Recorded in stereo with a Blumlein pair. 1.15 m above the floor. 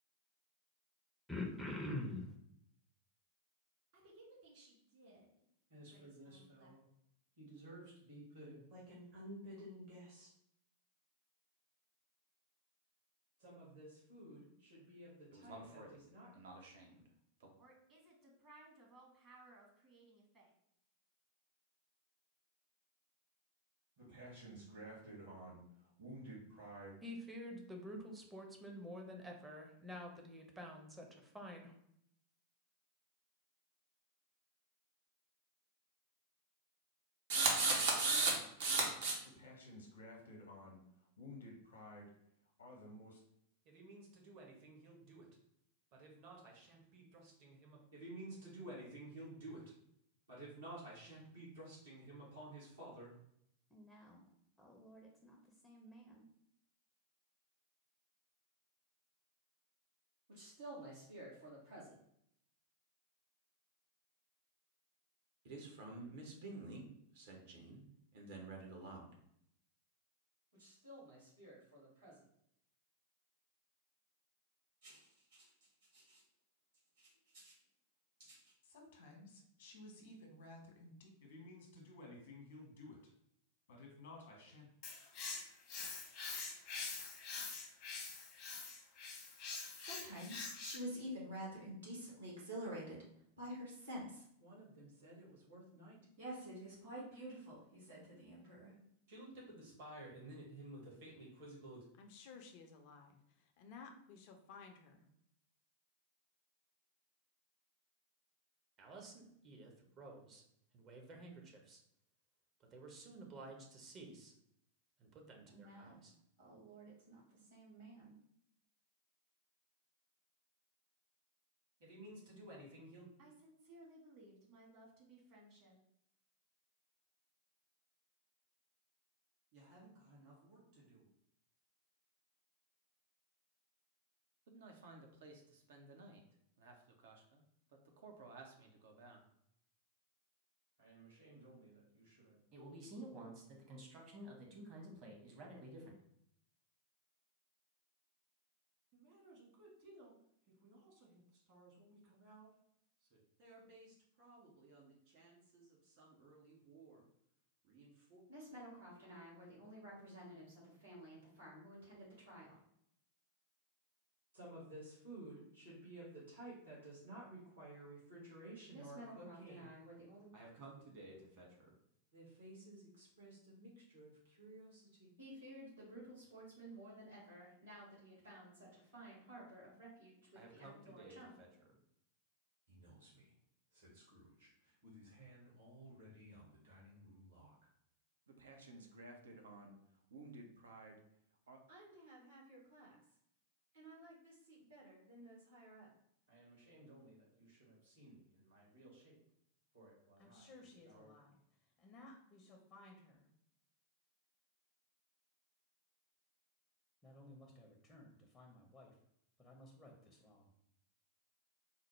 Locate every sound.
1.3 s throat clearing: straight ahead, 0.6 m
3.9 s a woman speaking: 50° right, 1.9 m
5.7 s a man speaking: 65° right, 2.0 m
8.7 s a woman speaking: 55° right, 1.2 m
13.4 s a woman speaking: 65° right, 1.6 m
15.3 s a man speaking: 60° right, 0.8 m
17.6 s a woman speaking: 30° right, 1.1 m
24.0 s a man speaking: 55° right, 1.7 m
27.0 s a woman speaking: 10° right, 0.7 m
37.3 s a drill: 55° right, 0.8 m
39.2 s a man speaking: 70° left, 1.0 m
43.6 s a man speaking: 45° right, 1.0 m
47.9 s a man speaking: 70° right, 1.2 m
53.7 s a woman speaking: straight ahead, 0.6 m
60.3 s a man speaking: 65° right, 0.8 m
65.5 s a man speaking: 55° right, 1.0 m
70.5 s a man speaking: 65° right, 2 m
74.8 s writing: 60° right, 1.6 m
78.6 s a woman speaking: 60° left, 1.0 m
81.2 s a man speaking: 65° left, 1.0 m
84.8 s a bird: 40° left, 0.8 m
89.8 s a woman speaking: 70° right, 1.5 m
94.4 s a woman speaking: 65° right, 1.3 m
96.2 s a woman speaking: 50° right, 1.5 m
99.1 s a man speaking: 50° right, 1.3 m
101.9 s a woman speaking: 45° left, 0.6 m
108.8 s a man speaking: 30° right, 0.7 m
115.5 s a woman speaking: 60° right, 1.7 m
121.8 s a man speaking: 55° right, 1.8 m
123.2 s a woman speaking: 40° right, 1.3 m
129.5 s a man speaking: 50° right, 1.8 m
134.5 s a man speaking: 60° right, 0.7 m
140.8 s a man speaking: 65° right, 1.8 m
142.5 s a man speaking: 35° right, 1.1 m
148.9 s a man speaking: 45° right, 1.4 m
153.4 s a woman speaking: 45° right, 1.6 m
158.3 s a woman speaking: 70° right, 2.0 m
164.3 s a woman speaking: 70° right, 1.6 m
168.7 s a woman speaking: 60° right, 2 m
170.3 s a man speaking: 45° right, 1.5 m
172.1 s a woman speaking: 70° right, 1.4 m
175.2 s a woman speaking: 65° right, 2.0 m
180.3 s a man speaking: 35° right, 1.0 m
182.7 s a man speaking: 60° right, 1.4 m
188.3 s a man speaking: 70° right, 0.6 m
191.7 s a woman speaking: 65° right, 1.4 m
196.3 s a man speaking: 65° right, 1.8 m
200.2 s a woman speaking: 35° left, 0.7 m
207.0 s a man speaking: 15° left, 0.7 m